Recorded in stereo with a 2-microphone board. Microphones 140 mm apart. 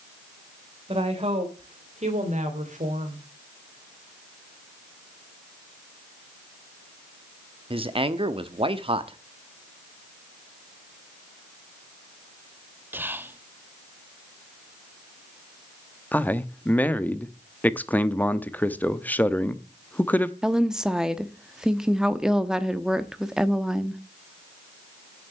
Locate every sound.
0.9 s a woman speaking: 45° right (ahead or behind), 3 m; by 3.2 s 65° right (ahead or behind), 2.5 m
7.7 s a man speaking: 40° right (ahead or behind), 1.0 m
12.9 s whispering: 15° right (ahead or behind), 0.8 m
16.1 s a man speaking: 10° left (ahead or behind), 0.7 m
20.4 s a woman speaking: 5° right (ahead or behind), 0.8 m